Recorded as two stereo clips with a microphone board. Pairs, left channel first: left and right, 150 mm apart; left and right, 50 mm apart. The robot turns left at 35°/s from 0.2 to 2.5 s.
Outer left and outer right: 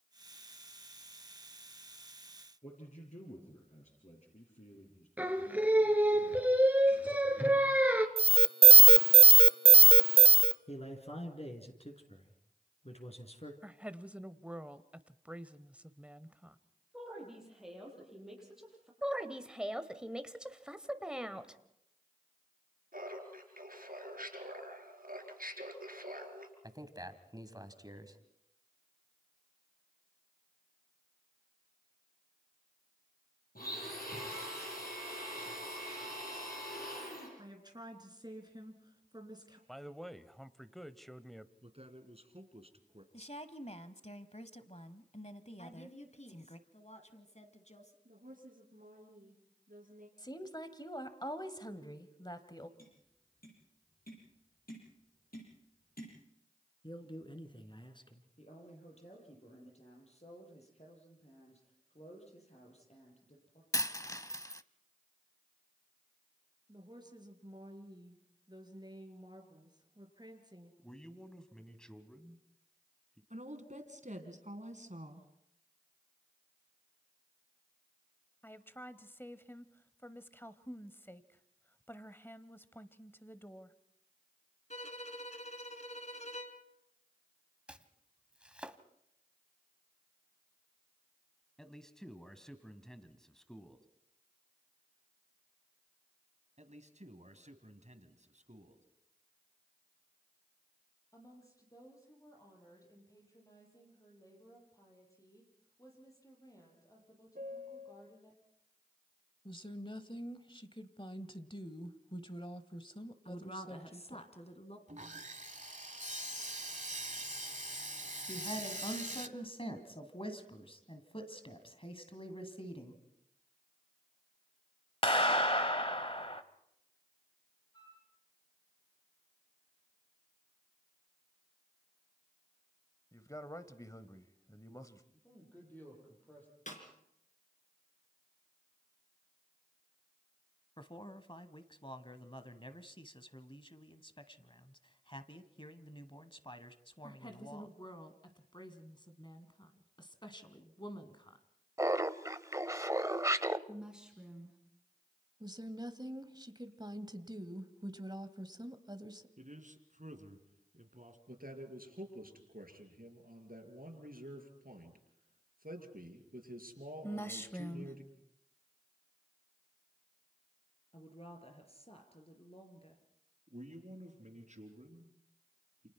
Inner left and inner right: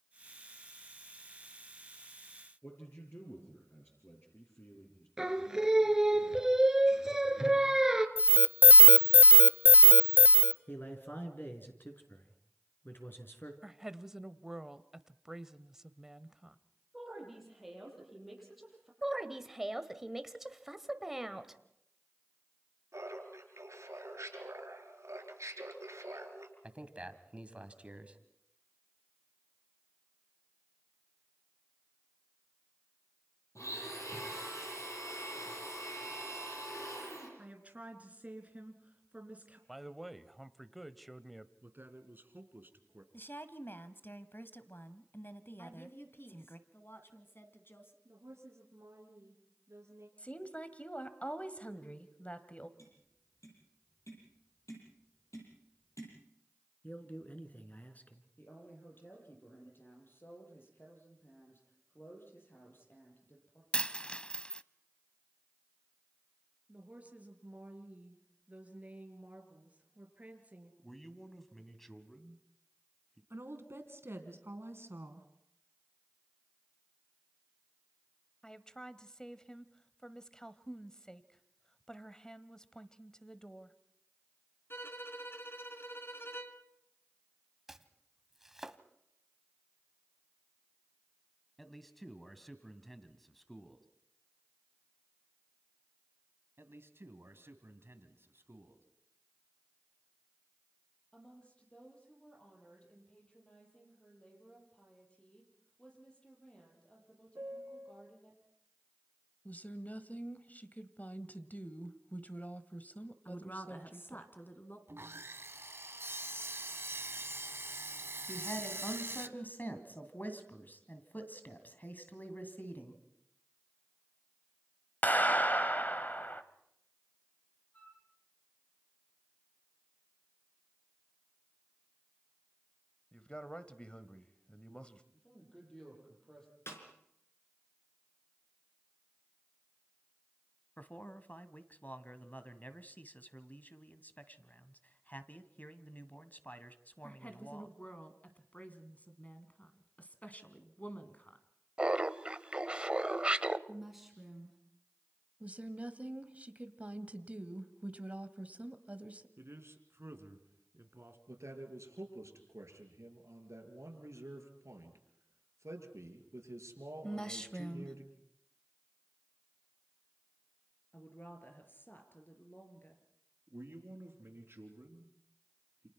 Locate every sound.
2.6 s a man speaking: 50° left (ahead or behind), 5.5 m
5.2 s singing: 10° right (ahead or behind), 1.9 m
8.2 s an alarm: 40° right (ahead or behind), 0.7 m
10.7 s a man speaking: 45° left (ahead or behind), 3.5 m
13.6 s a woman speaking: 10° right (ahead or behind), 1.0 m
16.9 s a woman speaking: 5° right (ahead or behind), 9 m
19.0 s a woman speaking: 5° right (ahead or behind), 1.3 m
22.9 s laughter: 75° right (ahead or behind), 5.5 m
26.6 s a man speaking: 25° right (ahead or behind), 2 m
33.5 s a blender: 75° left (ahead or behind), 9.5 m
37.4 s a woman speaking: 30° right (ahead or behind), 3 m
39.7 s a man speaking: centre (ahead or behind), 1.0 m
41.6 s a man speaking: 40° right (ahead or behind), 2.5 m
43.1 s a woman speaking: 45° left (ahead or behind), 1.3 m
45.6 s a woman speaking: 50° left (ahead or behind), 3 m
48.0 s a woman speaking: 70° right (ahead or behind), 4.5 m
50.2 s a woman speaking: 30° left (ahead or behind), 1.5 m
52.8 s tapping: 80° left, 8.5 m
56.8 s a man speaking: 35° left (ahead or behind), 3 m
58.4 s a woman speaking: 45° left (ahead or behind), 8 m
63.7 s a dropped coin: 20° left (ahead or behind), 0.7 m
66.7 s a woman speaking: 30° right (ahead or behind), 4.5 m
70.8 s a man speaking: 5° left (ahead or behind), 2 m
73.3 s a woman speaking: 55° right (ahead or behind), 3 m
78.4 s a woman speaking: 15° left (ahead or behind), 1.1 m
84.7 s a violin: 50° left (ahead or behind), 1.9 m
87.7 s chopping: 5° right (ahead or behind), 1.2 m
91.6 s a man speaking: 5° left (ahead or behind), 1.5 m
96.6 s a man speaking: 55° right (ahead or behind), 2.5 m
101.1 s a woman speaking: 25° left (ahead or behind), 8 m
107.3 s a piano: 65° right (ahead or behind), 3 m
109.5 s a woman speaking: 35° left (ahead or behind), 1.3 m
113.2 s a woman speaking: 45° left (ahead or behind), 3 m
114.9 s sawing: 55° right (ahead or behind), 1.1 m
118.3 s a woman speaking: 40° left (ahead or behind), 2.5 m
125.0 s a clap: 40° left (ahead or behind), 1.1 m
127.7 s a flute: 30° left (ahead or behind), 7 m
133.1 s a man speaking: 20° left (ahead or behind), 1.3 m
135.1 s a man speaking: 10° left (ahead or behind), 10 m
136.7 s a snare drum: 55° left (ahead or behind), 4.5 m
140.8 s a man speaking: 35° left (ahead or behind), 1.5 m
147.0 s a woman speaking: 30° left (ahead or behind), 2.5 m
151.8 s laughter: 20° right (ahead or behind), 0.9 m
153.7 s a woman speaking: 5° right (ahead or behind), 3 m
155.4 s a woman speaking: 30° right (ahead or behind), 1.6 m
159.4 s a man speaking: 60° right (ahead or behind), 3.5 m
161.3 s a man speaking: 75° right (ahead or behind), 5.5 m
167.0 s a woman speaking: 15° left (ahead or behind), 1.2 m
170.9 s a woman speaking: 40° left (ahead or behind), 4 m
173.5 s a man speaking: 55° right (ahead or behind), 3.5 m